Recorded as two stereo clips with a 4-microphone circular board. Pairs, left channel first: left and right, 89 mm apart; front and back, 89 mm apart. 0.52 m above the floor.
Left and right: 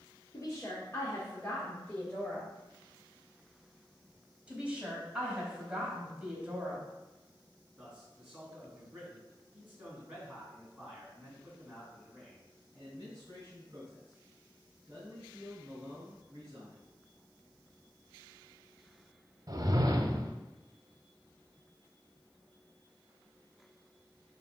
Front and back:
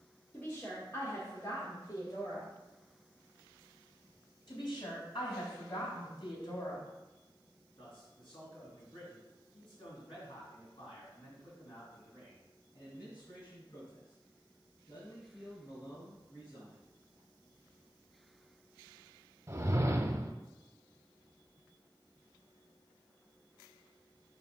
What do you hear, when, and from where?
0.3 s a woman speaking: 65° left, 1.5 m; by 2.5 s 5° left, 1.8 m
4.5 s a woman speaking: 15° right, 3 m
7.8 s a man speaking: 5° right, 4 m
12.7 s a man speaking: 35° right, 3.5 m
19.5 s a whoosh: 125° right, 0.7 m